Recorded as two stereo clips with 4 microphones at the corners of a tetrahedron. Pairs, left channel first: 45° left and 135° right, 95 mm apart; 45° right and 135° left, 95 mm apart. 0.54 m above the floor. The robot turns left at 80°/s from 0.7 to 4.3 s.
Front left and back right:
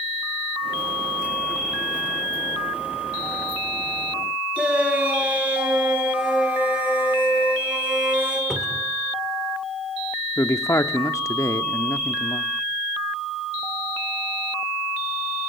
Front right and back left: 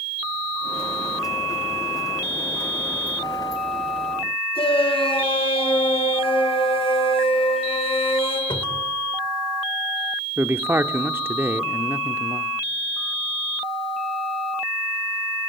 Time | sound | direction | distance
4.5 | a shout | 60° right | 7.5 m
8.5 | a cupboard door | 50° right | 2.0 m
10.4 | a man speaking | 80° left | 0.9 m